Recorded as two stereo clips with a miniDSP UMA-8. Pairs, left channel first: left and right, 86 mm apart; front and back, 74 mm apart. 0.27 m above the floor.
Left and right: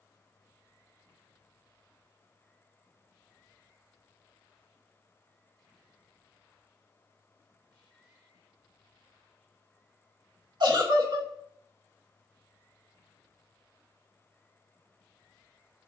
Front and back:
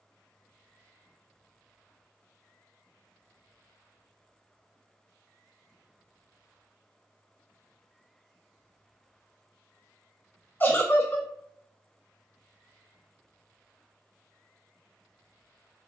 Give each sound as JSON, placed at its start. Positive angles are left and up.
{"t": 10.6, "sound": "a giggle", "azimuth_deg": -60, "distance_m": 0.6}